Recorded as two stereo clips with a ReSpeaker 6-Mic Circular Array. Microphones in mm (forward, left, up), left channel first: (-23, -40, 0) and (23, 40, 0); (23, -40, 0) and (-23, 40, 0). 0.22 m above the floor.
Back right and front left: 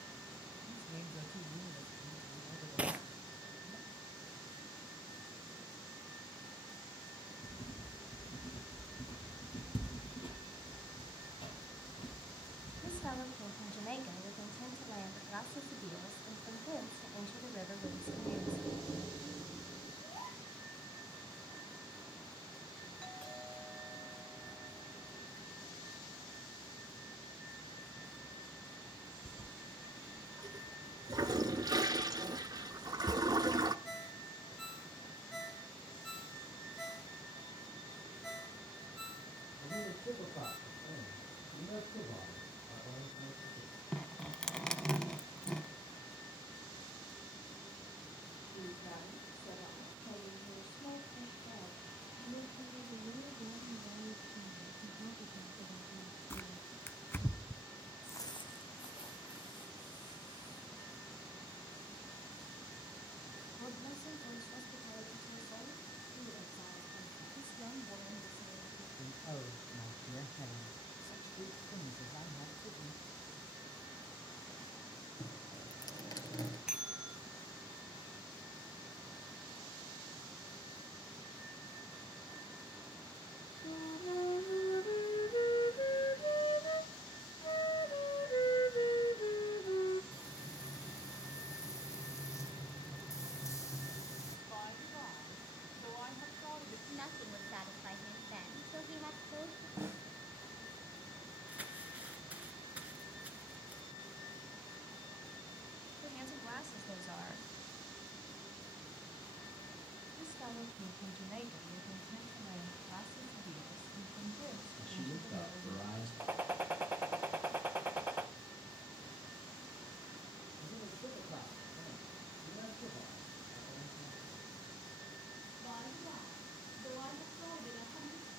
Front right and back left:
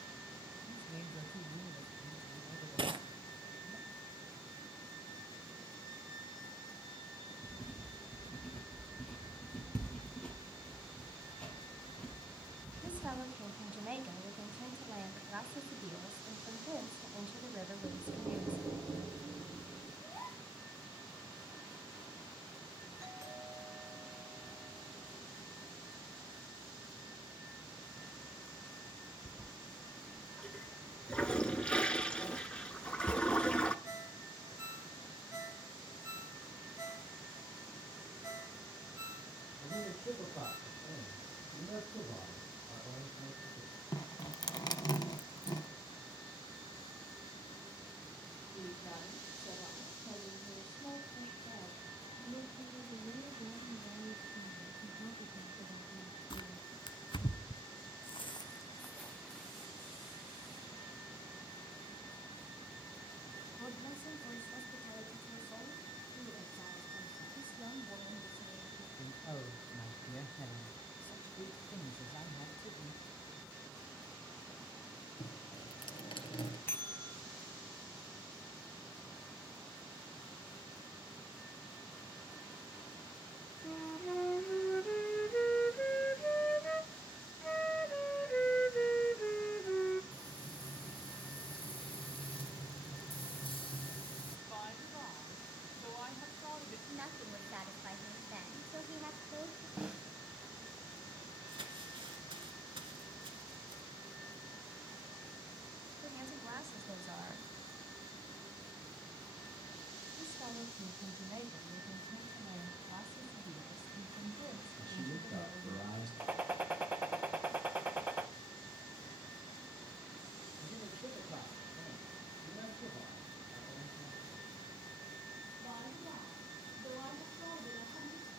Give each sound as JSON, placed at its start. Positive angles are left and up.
{"t": 0.7, "sound": "a man speaking", "azimuth_deg": 85, "distance_m": 1.0}
{"t": 2.8, "sound": "crushing", "azimuth_deg": 135, "distance_m": 0.8}
{"t": 7.4, "sound": "writing", "azimuth_deg": -135, "distance_m": 3.0}
{"t": 12.8, "sound": "a woman speaking", "azimuth_deg": 175, "distance_m": 1.4}
{"t": 17.8, "sound": "knocking", "azimuth_deg": 180, "distance_m": 4.0}
{"t": 20.0, "sound": "a gasp", "azimuth_deg": -120, "distance_m": 5.5}
{"t": 23.0, "sound": "a doorbell", "azimuth_deg": 165, "distance_m": 3.0}
{"t": 29.2, "sound": "a toilet flushing", "azimuth_deg": 20, "distance_m": 0.6}
{"t": 33.9, "sound": "a ringtone", "azimuth_deg": 150, "distance_m": 1.1}
{"t": 39.6, "sound": "a man speaking", "azimuth_deg": -155, "distance_m": 6.0}
{"t": 43.9, "sound": "dripping", "azimuth_deg": -40, "distance_m": 0.8}
{"t": 48.5, "sound": "a woman speaking", "azimuth_deg": -140, "distance_m": 5.5}
{"t": 52.5, "sound": "a woman speaking", "azimuth_deg": -170, "distance_m": 9.5}
{"t": 56.3, "sound": "tearing paper", "azimuth_deg": -60, "distance_m": 0.7}
{"t": 58.0, "sound": "footsteps", "azimuth_deg": -55, "distance_m": 0.8}
{"t": 63.6, "sound": "a woman speaking", "azimuth_deg": -120, "distance_m": 1.7}
{"t": 67.3, "sound": "a woman speaking", "azimuth_deg": 80, "distance_m": 1.4}
{"t": 69.0, "sound": "a man speaking", "azimuth_deg": -115, "distance_m": 1.1}
{"t": 75.2, "sound": "dripping", "azimuth_deg": -80, "distance_m": 1.9}
{"t": 76.7, "sound": "a bell", "azimuth_deg": -15, "distance_m": 0.7}
{"t": 83.6, "sound": "a flute", "azimuth_deg": -140, "distance_m": 0.5}
{"t": 90.1, "sound": "frying", "azimuth_deg": -65, "distance_m": 1.6}
{"t": 94.5, "sound": "a woman speaking", "azimuth_deg": -125, "distance_m": 1.6}
{"t": 96.9, "sound": "a woman speaking", "azimuth_deg": 120, "distance_m": 1.0}
{"t": 99.8, "sound": "a snare drum", "azimuth_deg": 55, "distance_m": 0.7}
{"t": 101.5, "sound": "crumpling", "azimuth_deg": 130, "distance_m": 1.6}
{"t": 106.0, "sound": "a woman speaking", "azimuth_deg": 140, "distance_m": 1.2}
{"t": 110.2, "sound": "a woman speaking", "azimuth_deg": 130, "distance_m": 1.5}
{"t": 114.8, "sound": "a man speaking", "azimuth_deg": 160, "distance_m": 5.5}
{"t": 116.2, "sound": "a gunshot", "azimuth_deg": 80, "distance_m": 0.9}
{"t": 120.6, "sound": "a man speaking", "azimuth_deg": -165, "distance_m": 4.0}
{"t": 125.6, "sound": "a woman speaking", "azimuth_deg": 150, "distance_m": 6.0}